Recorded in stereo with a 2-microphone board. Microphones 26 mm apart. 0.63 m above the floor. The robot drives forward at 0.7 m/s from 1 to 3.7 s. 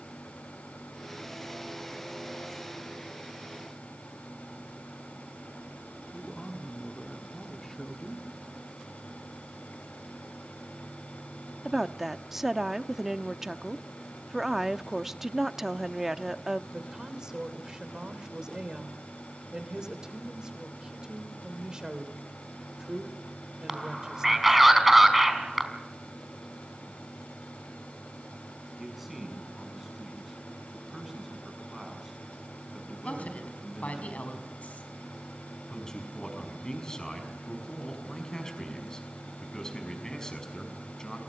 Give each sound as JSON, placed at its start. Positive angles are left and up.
{"t": 6.1, "sound": "a man speaking", "side_deg": 15, "distance_m": 1.6}
{"t": 11.7, "sound": "a woman speaking", "side_deg": -10, "distance_m": 0.8}
{"t": 16.7, "sound": "a woman speaking", "side_deg": -25, "distance_m": 3.0}
{"t": 23.7, "sound": "a man speaking", "side_deg": -5, "distance_m": 4.5}
{"t": 28.8, "sound": "a man speaking", "side_deg": -10, "distance_m": 7.5}
{"t": 33.0, "sound": "a woman speaking", "side_deg": 65, "distance_m": 4.5}
{"t": 35.7, "sound": "a man speaking", "side_deg": 25, "distance_m": 5.5}